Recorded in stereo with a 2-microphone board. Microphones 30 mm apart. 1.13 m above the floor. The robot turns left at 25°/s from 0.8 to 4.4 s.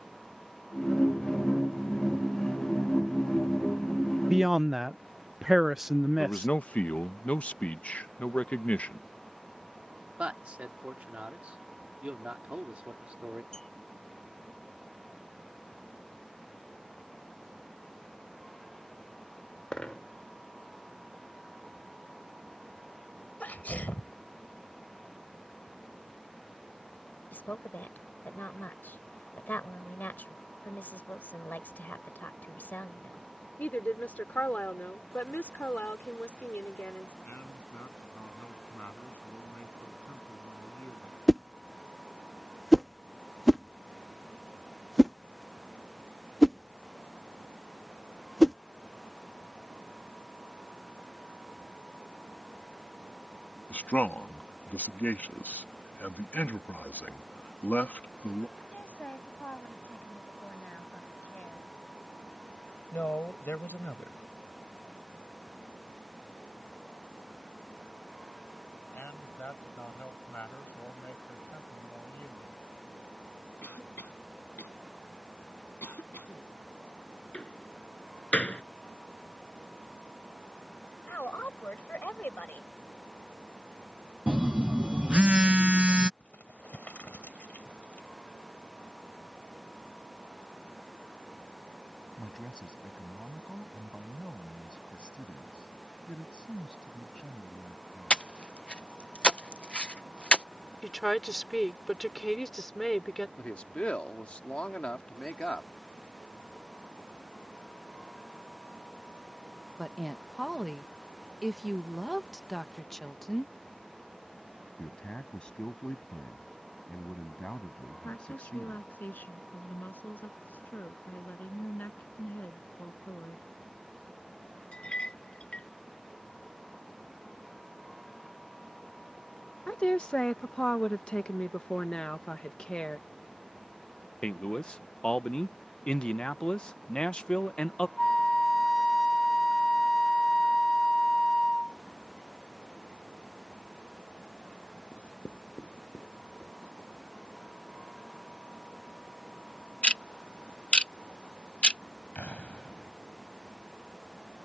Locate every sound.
4.3 s a man speaking: 10° right (ahead or behind)
6.2 s a man speaking: 50° left (ahead or behind)
10.2 s a man speaking: 45° right (ahead or behind)
13.5 s a clink: 20° left (ahead or behind)
19.7 s a dropped coin: 30° left (ahead or behind)
23.4 s a sneeze: 65° left (ahead or behind)
27.3 s a woman speaking: 85° left
33.6 s a woman speaking: 70° left (ahead or behind)
37.2 s a man speaking: 70° left (ahead or behind)
41.3 s a whoosh: 10° left (ahead or behind)
53.7 s a man speaking: 55° left (ahead or behind)
58.6 s a woman speaking: 60° left (ahead or behind)
62.9 s a man speaking: 85° left
68.9 s a man speaking: 75° left (ahead or behind)
73.6 s a cough: 80° left
77.3 s a door slam: 45° left (ahead or behind)
81.1 s a woman speaking: 70° left (ahead or behind)
84.3 s a phone buzzing: 35° right (ahead or behind)
86.2 s crumpling: 80° left
92.2 s a man speaking: 30° left (ahead or behind)
98.1 s breathing: 35° left (ahead or behind)
100.8 s a woman speaking: 10° left (ahead or behind)
103.4 s a man speaking: 40° left (ahead or behind)
109.8 s a woman speaking: 10° left (ahead or behind)
114.8 s a man speaking: 30° left (ahead or behind)
118.0 s a woman speaking: 90° left
124.7 s a clink: 40° left (ahead or behind)
129.7 s a woman speaking: 35° left (ahead or behind)
134.2 s a man speaking: 35° left (ahead or behind)
138.0 s a flute: 30° left (ahead or behind)
144.9 s writing: 60° left (ahead or behind)
149.8 s ticking: 45° left (ahead or behind)
152.2 s an explosion: 55° left (ahead or behind)